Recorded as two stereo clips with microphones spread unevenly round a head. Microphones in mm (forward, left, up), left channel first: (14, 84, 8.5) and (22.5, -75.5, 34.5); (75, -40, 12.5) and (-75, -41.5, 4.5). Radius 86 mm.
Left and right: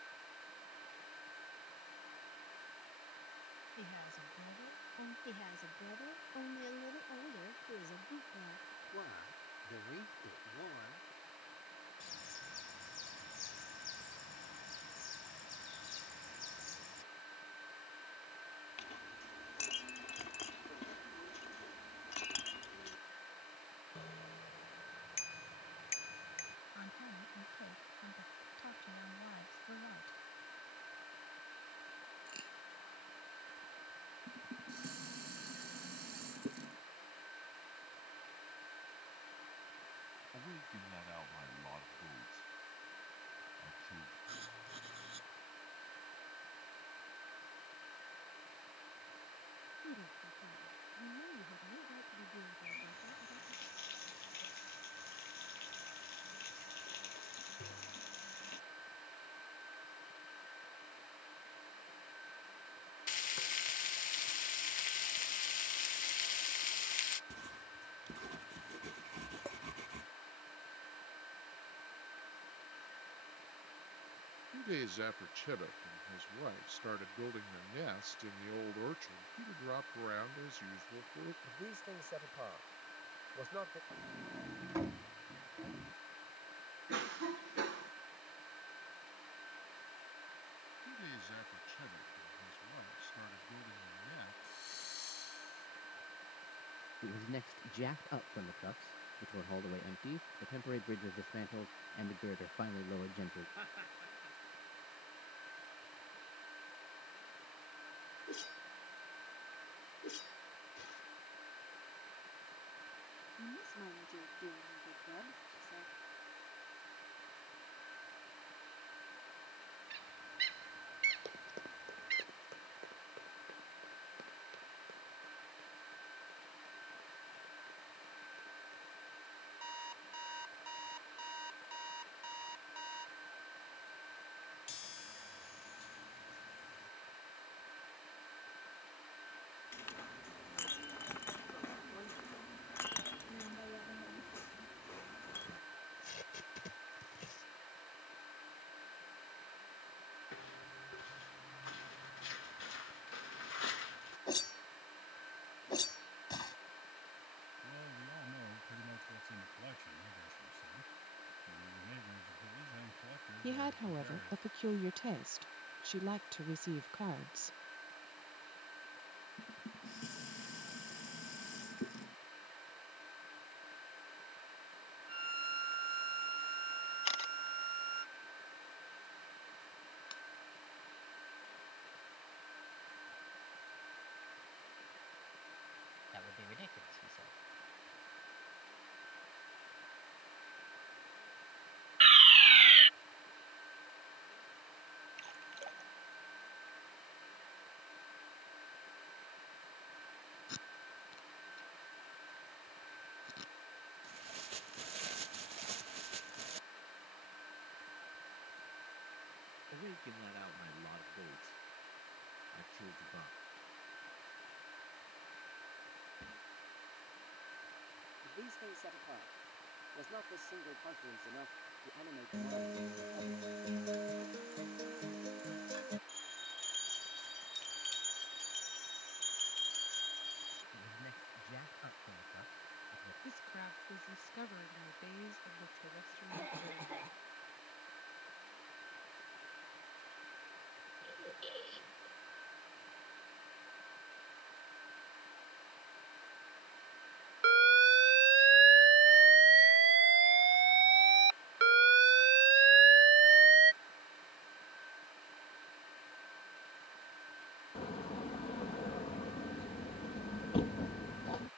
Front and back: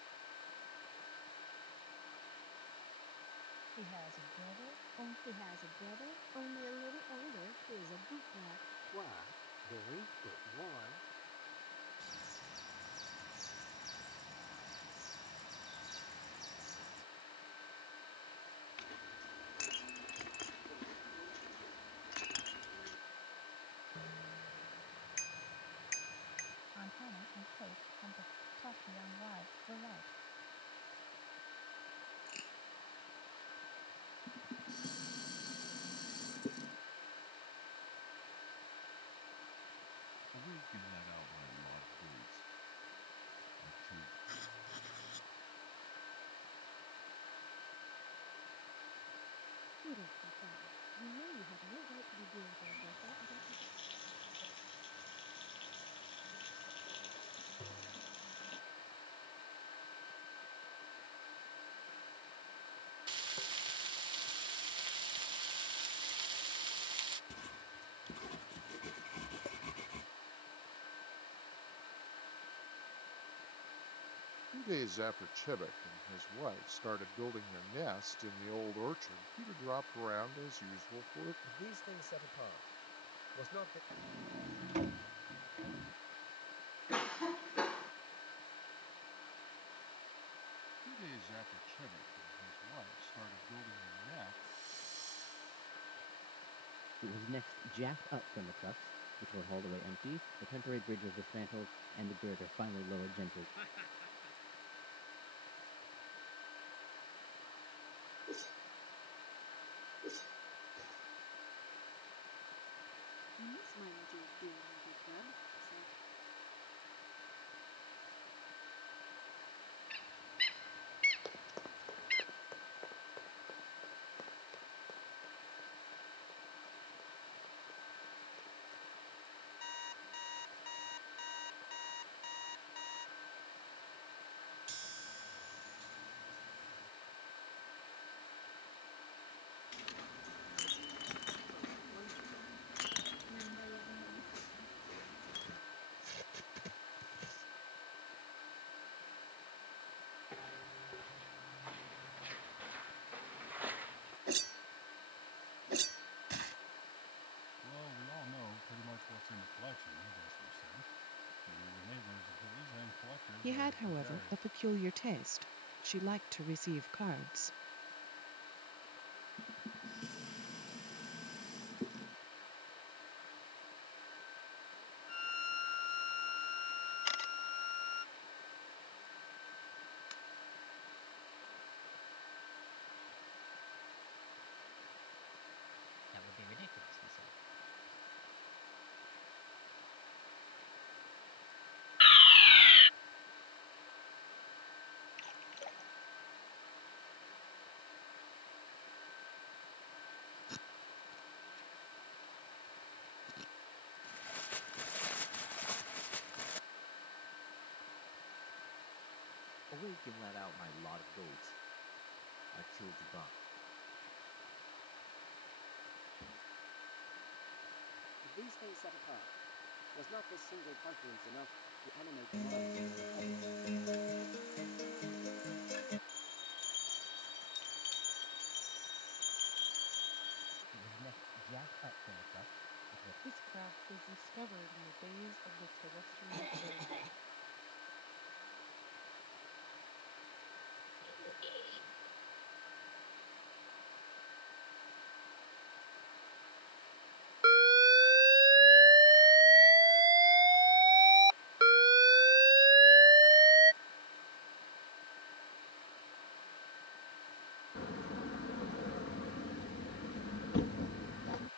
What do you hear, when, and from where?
3.8 s a woman speaking: 105° left; by 5.2 s 110° left
5.2 s a woman speaking: 110° left
8.9 s a man speaking: 75° left
12.0 s a bird: 95° left
18.8 s a clink: 40° left
23.9 s a bicycle bell: 40° left
26.8 s a woman speaking: 85° left
32.3 s a crack: 25° right
34.3 s dishes clattering: 60° right
40.3 s a man speaking: straight ahead
44.3 s writing: 35° right
49.8 s a woman speaking: 100° left
52.6 s a running tap: 65° left
57.6 s tapping: 75° left
63.1 s frying: 120° left
67.3 s writing: 40° right
69.5 s a clink: 10° right
74.5 s a man speaking: 115° right
81.4 s a man speaking: 10° right
83.9 s a sliding door: 150° right
86.9 s a cough: 80° right
90.8 s a man speaking: 95° left
94.4 s a hiss: 130° left
97.0 s a man speaking: 130° left
103.6 s laughter: 10° right
108.3 s a whoosh: 110° left
113.4 s a woman speaking: 25° left
119.9 s a bird: 80° right
121.2 s running footsteps: 95° right; by 128.8 s 65° right
129.6 s an alarm clock: 15° right
134.7 s a chime: 150° left
139.7 s a clink: 15° left
145.7 s tape being pulled: 140° left
150.3 s footsteps: 95° left; by 154.2 s 100° left
154.3 s a whoosh: 165° left
157.6 s a man speaking: 60° right
163.4 s a woman speaking: 150° right
169.4 s dishes clattering: 95° left
175.1 s a violin: 30° right
177.1 s a camera shutter: 40° left
180.1 s a ringtone: 30° left
186.1 s a man speaking: 10° left
192.0 s a fire alarm: 40° right
195.2 s dripping: 35° right
200.5 s tape being pulled: 95° left
204.0 s tearing paper: 70° right
209.7 s a man speaking: 70° right
216.2 s a cupboard door: 50° right
218.2 s a man speaking: 35° right
222.3 s a guitar: 30° right
226.1 s a bell: 5° left
230.7 s a man speaking: 115° left
233.2 s a woman speaking: 120° left
236.3 s a cough: 170° right
241.0 s a squeak: 5° left
247.4 s an alarm: 110° right
257.8 s a door slam: 35° left